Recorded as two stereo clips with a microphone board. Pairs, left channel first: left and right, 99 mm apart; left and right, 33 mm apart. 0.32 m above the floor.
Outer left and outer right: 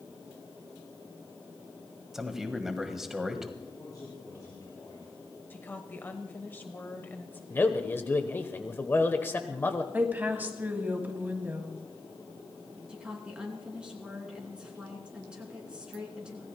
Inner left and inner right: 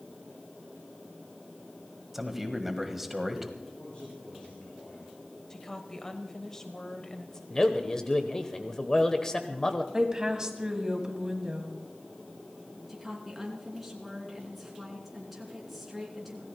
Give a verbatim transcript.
Some of you remember his story. She caught the unfinished word in its... Nobody is doing anything with the world except muddle. I passed through the open window. She caught the unfinished word in its flight and took it straight into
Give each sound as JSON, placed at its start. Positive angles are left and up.
{"t": 2.1, "sound": "a man speaking", "side_deg": -5, "distance_m": 1.6}
{"t": 3.6, "sound": "a man speaking", "side_deg": 45, "distance_m": 5.5}
{"t": 5.5, "sound": "a woman speaking", "side_deg": 20, "distance_m": 1.2}
{"t": 7.5, "sound": "a man speaking", "side_deg": 20, "distance_m": 1.1}
{"t": 9.9, "sound": "a woman speaking", "side_deg": -20, "distance_m": 2.5}
{"t": 12.9, "sound": "a woman speaking", "side_deg": -10, "distance_m": 3.0}